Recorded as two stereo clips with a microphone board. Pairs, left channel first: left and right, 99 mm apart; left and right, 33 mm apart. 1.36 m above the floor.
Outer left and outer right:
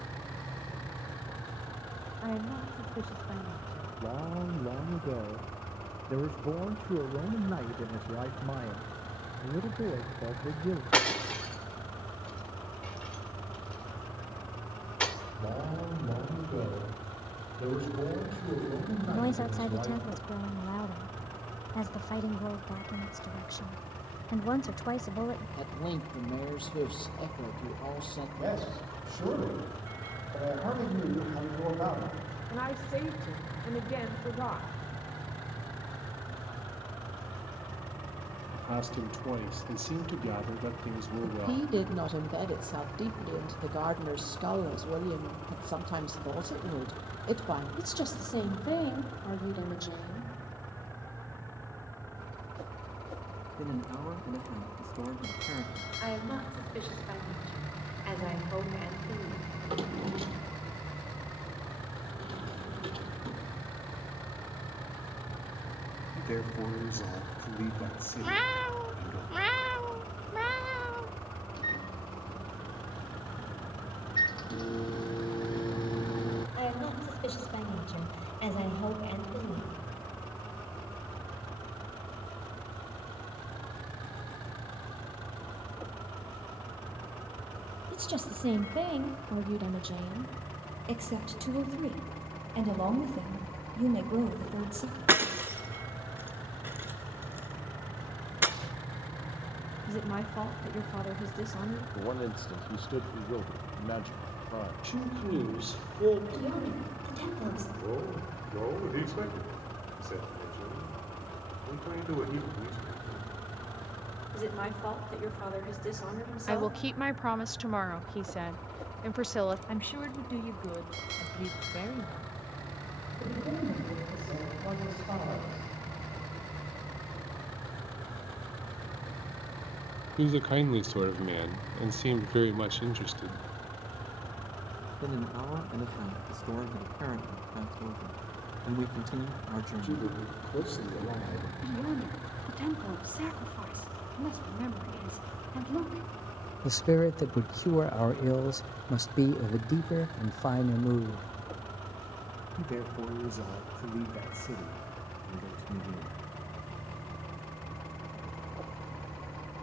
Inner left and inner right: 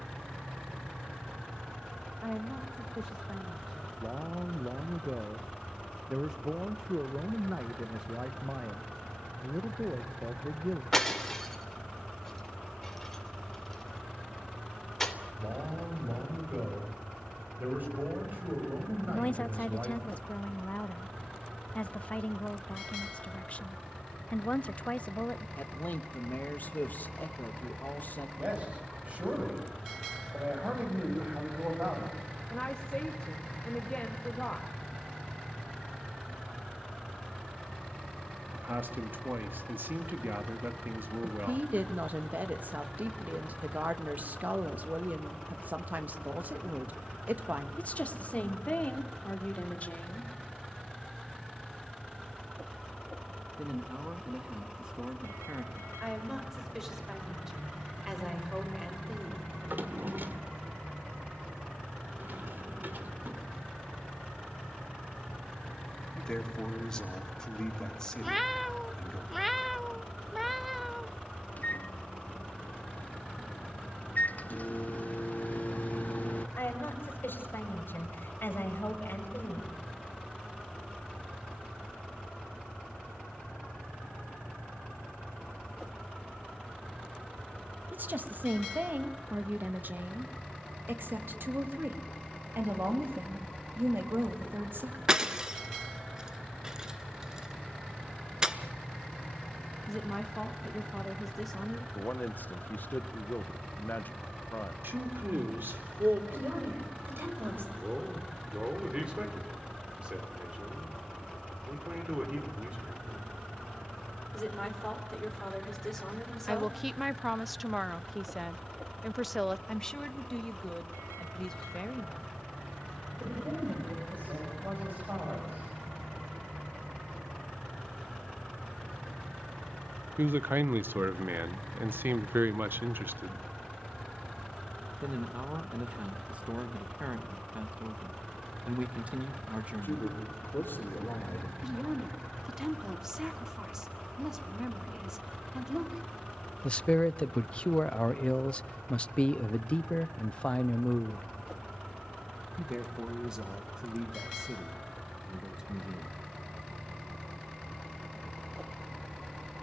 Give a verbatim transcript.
I am not suspicious by nature. Long, long ago, there was born to a Roman knight and his wife Maya a little boy called Virgilius. Long, long ago, there was born to a Roman knight. The noise outside the tent was growing louder as the fighting rolled back in its direction, and once or twice a bullet. At length, the mare's hoofs echoed through all Central. Yes, surely, but I hardly knew how to go about it. And I saved him, and again forgot. Asked him twice, and seemed to gather that things were well. The key did not embed itself deeply into the gardener's skull as William had sometimes thought it would. It by It's just the same thing, argued Emma Jane. In an hour and a half, the storm had apparently. I am not suspicious by nature, as I hope and believe. He therefore resolved to leave that city and go. I am not suspicious by nature, as I hope and believe. It's just the same thing, argued Emma Jane. Except two or three, and along with them, you may grow the third side. Is it my fault that your father has dishonored you? For one instant, he stood bewildered, imagining the crime. Two canoes filled. Yonder, the tent wants them. Go, go, as he expected, he said impatiently, then pointing to a heap of newspapers. Is it my fault that your father has dishonored himself? I will keep my promise tomorrow, he said. And Priscilla, I'm sure it would do you good and please us very well. The beginning of the epistle was as follows. He was a kindly sort of man, and seemed very much interested. In an hour and a half, the storm had apparently passed over, and we continued our journey. Hubert, closely allied. And yonder, the temple of sacrifice, must remember it is. And look. The spirit that would cure our ills must be of a deeper and finer mood. He therefore resolved to leave that city and go to Medina.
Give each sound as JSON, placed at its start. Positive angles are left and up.
{"t": 2.2, "sound": "a woman speaking", "side_deg": -20, "distance_m": 2.0}
{"t": 4.0, "sound": "a man speaking", "side_deg": -20, "distance_m": 0.9}
{"t": 10.9, "sound": "breaking glass", "side_deg": 10, "distance_m": 3.0}
{"t": 15.4, "sound": "a man speaking", "side_deg": -60, "distance_m": 7.5}
{"t": 19.1, "sound": "a woman speaking", "side_deg": 40, "distance_m": 0.6}
{"t": 25.6, "sound": "a man speaking", "side_deg": 55, "distance_m": 1.3}
{"t": 28.4, "sound": "a man speaking", "side_deg": -40, "distance_m": 8.0}
{"t": 32.5, "sound": "a woman speaking", "side_deg": 20, "distance_m": 2.5}
{"t": 38.5, "sound": "a man speaking", "side_deg": -70, "distance_m": 2.0}
{"t": 41.2, "sound": "a woman speaking", "side_deg": -55, "distance_m": 1.9}
{"t": 47.8, "sound": "a woman speaking", "side_deg": 45, "distance_m": 3.0}
{"t": 53.6, "sound": "a man speaking", "side_deg": -25, "distance_m": 1.9}
{"t": 56.0, "sound": "a woman speaking", "side_deg": -10, "distance_m": 5.5}
{"t": 59.6, "sound": "a drawer", "side_deg": -65, "distance_m": 2.0}
{"t": 66.2, "sound": "a man speaking", "side_deg": 20, "distance_m": 4.0}
{"t": 68.2, "sound": "a cat meowing", "side_deg": -5, "distance_m": 0.5}
{"t": 71.6, "sound": "a microwave", "side_deg": 50, "distance_m": 0.8}
{"t": 76.6, "sound": "a woman speaking", "side_deg": 90, "distance_m": 5.5}
{"t": 87.9, "sound": "a woman speaking", "side_deg": -60, "distance_m": 1.6}
{"t": 90.9, "sound": "a woman speaking", "side_deg": -80, "distance_m": 3.0}
{"t": 95.1, "sound": "breaking glass", "side_deg": -20, "distance_m": 1.7}
{"t": 99.9, "sound": "a woman speaking", "side_deg": 0, "distance_m": 1.9}
{"t": 102.0, "sound": "a man speaking", "side_deg": 60, "distance_m": 1.3}
{"t": 104.8, "sound": "a man speaking", "side_deg": -80, "distance_m": 3.5}
{"t": 106.3, "sound": "a woman speaking", "side_deg": -90, "distance_m": 7.0}
{"t": 107.7, "sound": "a man speaking", "side_deg": -35, "distance_m": 5.5}
{"t": 114.3, "sound": "a woman speaking", "side_deg": 0, "distance_m": 4.0}
{"t": 116.5, "sound": "a woman speaking", "side_deg": 0, "distance_m": 0.5}
{"t": 119.7, "sound": "a woman speaking", "side_deg": 15, "distance_m": 1.4}
{"t": 123.2, "sound": "a woman speaking", "side_deg": -60, "distance_m": 8.0}
{"t": 130.2, "sound": "a man speaking", "side_deg": -85, "distance_m": 0.6}
{"t": 135.0, "sound": "a man speaking", "side_deg": -40, "distance_m": 1.4}
{"t": 139.8, "sound": "a man speaking", "side_deg": 75, "distance_m": 4.0}
{"t": 141.6, "sound": "a woman speaking", "side_deg": -15, "distance_m": 2.5}
{"t": 146.6, "sound": "a man speaking", "side_deg": 35, "distance_m": 0.5}
{"t": 152.6, "sound": "a man speaking", "side_deg": -20, "distance_m": 1.7}